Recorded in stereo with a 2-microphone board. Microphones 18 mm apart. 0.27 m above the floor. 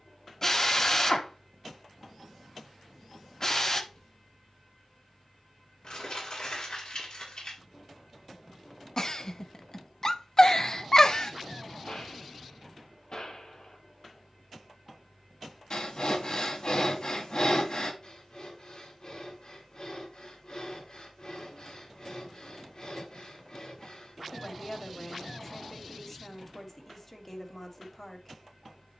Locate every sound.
0.4 s a drill: 35° left (ahead or behind), 1.0 m
3.9 s crumpling: 80° left, 4 m
9.0 s a giggle: 40° left (ahead or behind), 0.5 m
11.9 s a gunshot: 75° left (ahead or behind), 3 m
15.7 s breathing: 60° left (ahead or behind), 1.3 m
18.0 s breathing: 70° left (ahead or behind), 3.5 m
24.3 s a woman speaking: 20° left (ahead or behind), 1.2 m